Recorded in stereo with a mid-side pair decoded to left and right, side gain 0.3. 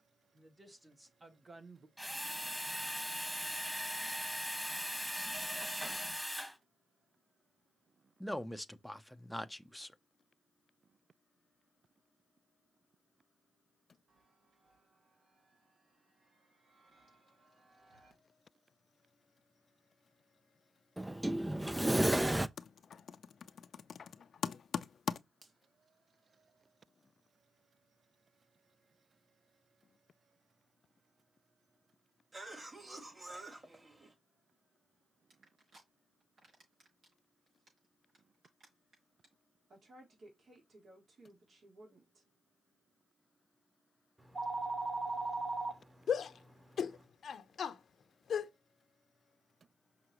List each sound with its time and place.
0.3 s a woman speaking: 30° right, 3 m; by 1.9 s 60° right, 1.0 m
2.0 s a drill: 10° right, 2 m
8.2 s a man speaking: 5° left, 0.8 m
14.1 s a chime: 65° right, 2 m
21.0 s a sliding door: 15° right, 0.5 m
22.6 s typing on a keyboard: 65° left, 0.5 m
25.4 s a finger snap: 50° right, 1.7 m
32.3 s a cough: 50° right, 4 m
35.3 s crushing: 70° right, 5 m
39.7 s a woman speaking: 65° right, 4 m
44.2 s a phone ringing: 30° right, 3 m
46.1 s a shout: 70° left, 0.7 m